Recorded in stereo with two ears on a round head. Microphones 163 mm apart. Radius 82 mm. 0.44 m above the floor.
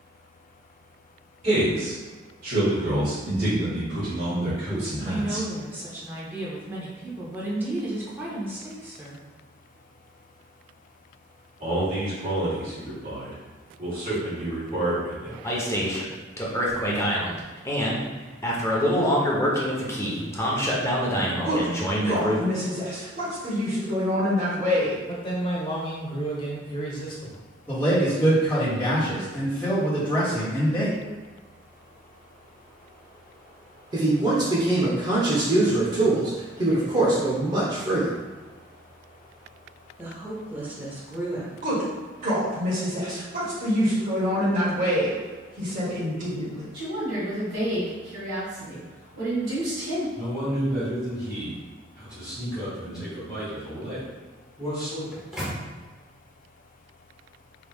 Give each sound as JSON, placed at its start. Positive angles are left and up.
{"t": 1.4, "sound": "a man speaking", "side_deg": -30, "distance_m": 1.9}
{"t": 5.1, "sound": "a woman speaking", "side_deg": -10, "distance_m": 0.9}
{"t": 11.6, "sound": "a man speaking", "side_deg": -45, "distance_m": 2.0}
{"t": 15.4, "sound": "a man speaking", "side_deg": 15, "distance_m": 0.9}
{"t": 21.4, "sound": "a woman speaking", "side_deg": -35, "distance_m": 1.2}
{"t": 25.1, "sound": "a man speaking", "side_deg": 30, "distance_m": 1.3}
{"t": 27.7, "sound": "a man speaking", "side_deg": 10, "distance_m": 1.3}
{"t": 33.9, "sound": "a man speaking", "side_deg": -20, "distance_m": 0.8}
{"t": 40.0, "sound": "a woman speaking", "side_deg": -10, "distance_m": 1.0}
{"t": 41.6, "sound": "a woman speaking", "side_deg": -45, "distance_m": 1.8}
{"t": 46.7, "sound": "a woman speaking", "side_deg": -70, "distance_m": 1.8}
{"t": 50.2, "sound": "a man speaking", "side_deg": -5, "distance_m": 2.0}
{"t": 55.1, "sound": "a microwave", "side_deg": 0, "distance_m": 0.9}